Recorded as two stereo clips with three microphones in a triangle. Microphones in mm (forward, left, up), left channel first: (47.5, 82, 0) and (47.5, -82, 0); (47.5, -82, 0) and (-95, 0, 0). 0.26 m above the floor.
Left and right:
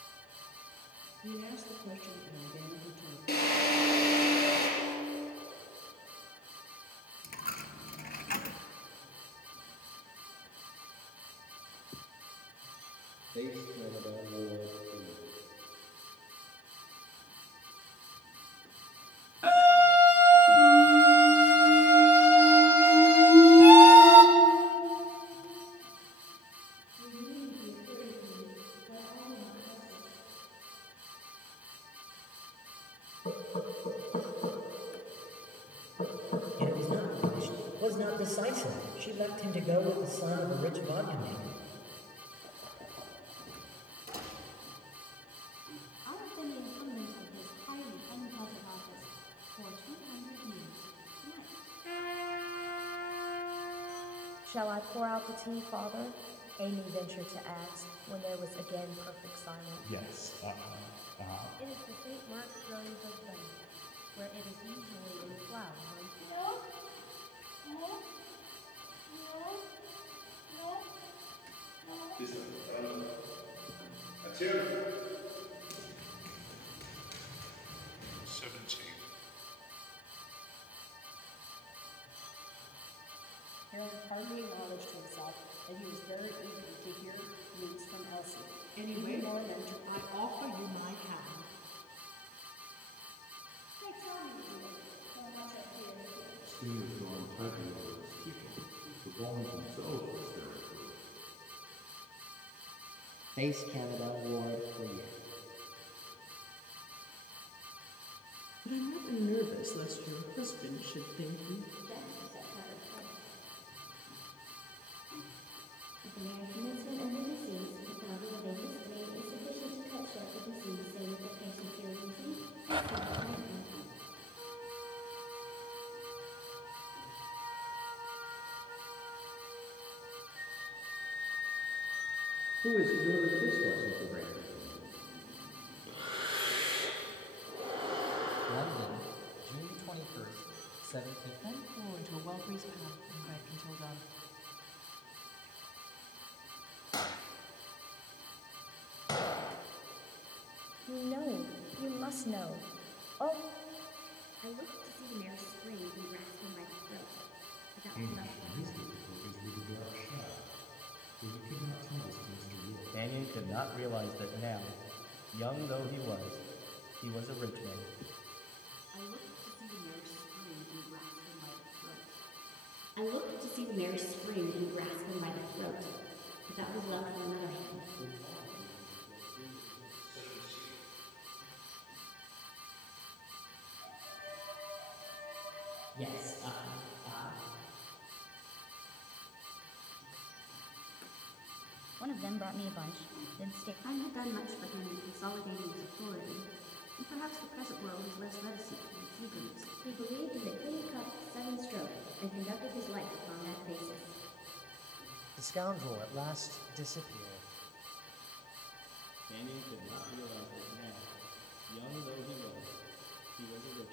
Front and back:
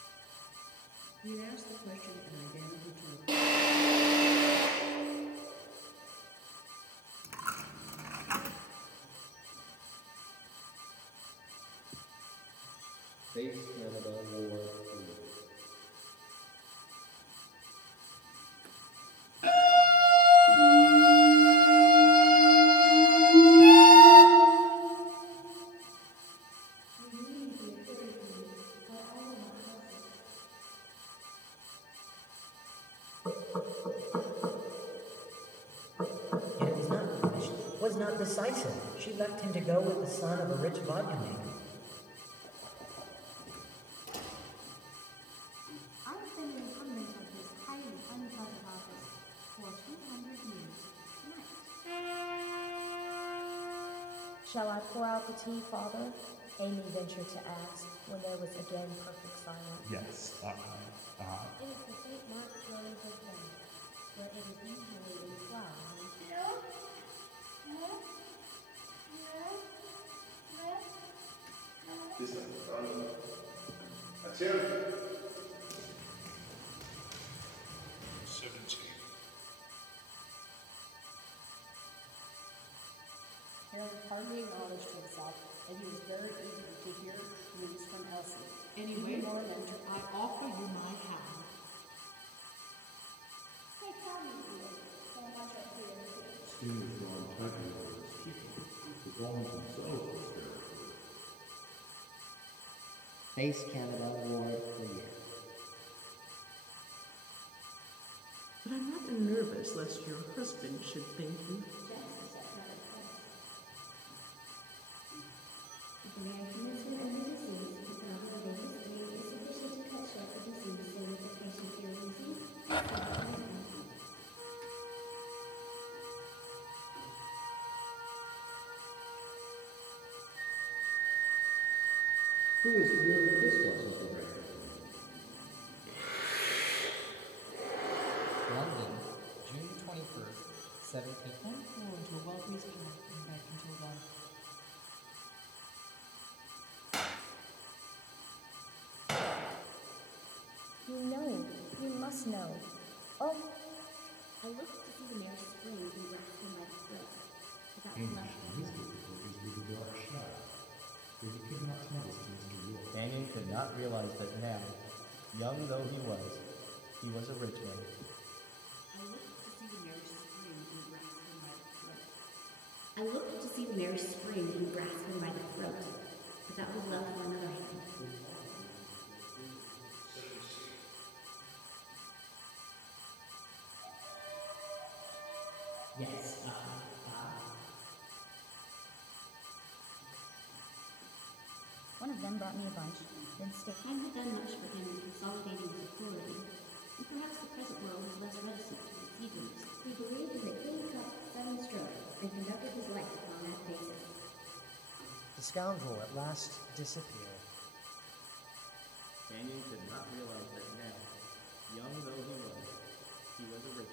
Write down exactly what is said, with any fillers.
You ask the question and I then return. Taste Canada War two. Yet was not pushed, was not decisive. She left him to go with the son of a rich vodka maker. I have been the incumbent of this highly unpleasant office for two hundred years tonight. Shall I pour out the tea, Father? Amy ventured to ask when there was again perfect silence. Yes, uh, uh, uh. It is the Saint Mark's Rose of Venice, where it is usually in flower. No, no, no, no, no. Listen, Attune. Seventeen. Harold hardly acknowledged to himself that he was very eager to hear news from Elsie. Anyway, Norman, I offer you my hand. Hey, tell me, but I'm not up here. Students are on typing over his teaching. The bones themselves are very good. Face Canada Award for you. But I'm rather nervous lest your husband should think you. Who is the owner of this house, Uncle Ray? London, June twenty-first, seventeen. Then pour into a well-greased pan and bake until done. You know, you must know. Oh! I looked to see the mare spring and grasp him by the throat. English newspapers with a dark shadow. So you could not tell this to Mister York. Daniel could not realize that now, young though he was, he was a rich man. I looked to see the mare spring and grasp him by the throat. I looked to see the mare spring and grasp him by the throat, but that was left for another hand. Yes, uh, uh. One of them brought me a bunch, then stick. I had done much for him in consolidating his authority, and perhaps the present world is less reticent to its eagerness. He believed in the clean-cut seven-stroke and conducted his life upon that basis. The scoundrel at last disappeared. Daniel could not realize that now, young though he was, he was a rich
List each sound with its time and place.
1.2 s a woman speaking: 45° right, 3.5 m
3.3 s a drill: 90° left, 6.5 m
7.2 s a dropped coin: 75° left, 1.1 m
13.3 s a man speaking: 130° right, 3.5 m
19.4 s a scream: 15° right, 1.9 m
27.0 s a woman speaking: 55° left, 7.5 m
33.2 s knocking: 55° left, 2 m
36.6 s a man speaking: 125° right, 5.5 m
42.4 s knocking: 60° right, 5.5 m
46.0 s a woman speaking: 35° left, 3 m
51.8 s a trumpet: 105° left, 3 m
54.5 s a woman speaking: 35° right, 1.3 m
59.8 s a man speaking: 90° left, 1.7 m
61.6 s a woman speaking: straight ahead, 1.5 m
66.2 s a child speaking: 135° left, 1.2 m
72.2 s running footsteps: 80° left, 3.5 m
78.3 s a man speaking: 5° left, 2.5 m
83.7 s a woman speaking: 115° left, 2.0 m
88.8 s a woman speaking: 70° right, 3 m
93.8 s a woman speaking: 90° left, 7.5 m
96.4 s a man speaking: 30° right, 3.5 m
103.4 s a man speaking: 55° right, 1.8 m
108.7 s a woman speaking: 65° left, 2.5 m
111.8 s a woman speaking: 10° right, 9.5 m
116.0 s a woman speaking: 10° right, 6 m
122.7 s a drawer: 60° right, 0.8 m
124.4 s a flute: 155° right, 1.6 m
130.4 s a flute: 5° right, 7.5 m
132.6 s a man speaking: 5° right, 3.5 m
134.3 s breathing: 30° right, 3 m
138.5 s a man speaking: 130° left, 1.9 m
141.4 s a woman speaking: 5° right, 1.7 m
146.9 s a gunshot: 65° left, 0.9 m
150.9 s a woman speaking: 5° right, 1.2 m
154.4 s a woman speaking: 95° right, 3.5 m
157.9 s a man speaking: 105° left, 5.5 m
162.9 s a man speaking: 140° left, 1.7 m
168.9 s a woman speaking: 25° right, 3 m
173.0 s a woman speaking: 55° right, 4 m
178.0 s a man speaking: 10° right, 7 m
180.0 s a man speaking: 25° left, 8.5 m
183.8 s a violin: 100° left, 4.5 m
185.9 s a man speaking: 5° right, 8 m
192.0 s a woman speaking: 20° right, 0.9 m
193.8 s a woman speaking: 15° left, 3 m
199.8 s a woman speaking: 5° right, 4.5 m
205.4 s a man speaking: 55° right, 0.9 m
209.3 s a man speaking: 50° left, 3 m